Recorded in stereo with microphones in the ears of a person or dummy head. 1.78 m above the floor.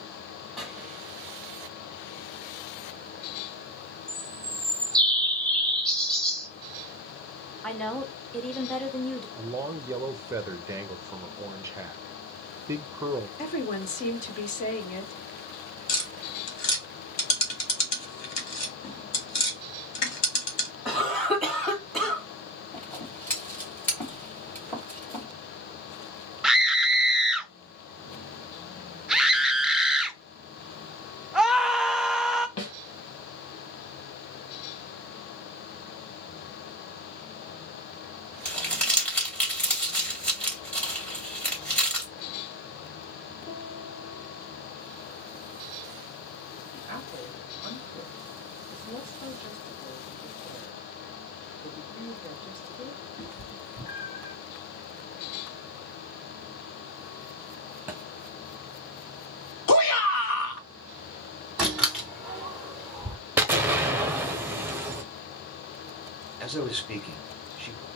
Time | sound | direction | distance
0.6 | a squeak | 5° right (ahead or behind) | 2.5 m
4.1 | a bird | centre (ahead or behind) | 1.3 m
7.6 | a woman speaking | 5° left (ahead or behind) | 0.9 m
9.4 | a man speaking | 15° right (ahead or behind) | 0.7 m
13.4 | a woman speaking | 40° left (ahead or behind) | 1.5 m
15.9 | tapping | 35° left (ahead or behind) | 1.9 m
20.9 | a cough | 5° right (ahead or behind) | 2.5 m
22.7 | scissors | 5° left (ahead or behind) | 2.5 m
26.4 | a scream | 5° right (ahead or behind) | 0.7 m
32.6 | a snare drum | 25° left (ahead or behind) | 2.5 m
38.5 | crumpling | 5° left (ahead or behind) | 2.5 m
43.5 | a piano | 20° left (ahead or behind) | 2.5 m
46.7 | a woman speaking | 25° left (ahead or behind) | 2.5 m
53.2 | a cat meowing | 30° left (ahead or behind) | 2 m
57.9 | a thud | 15° right (ahead or behind) | 1.4 m
59.7 | a shout | 65° left (ahead or behind) | 1.0 m
61.6 | a door slam | 5° right (ahead or behind) | 2.5 m
63.4 | an explosion | 15° right (ahead or behind) | 1.0 m
66.4 | a man speaking | centre (ahead or behind) | 1.1 m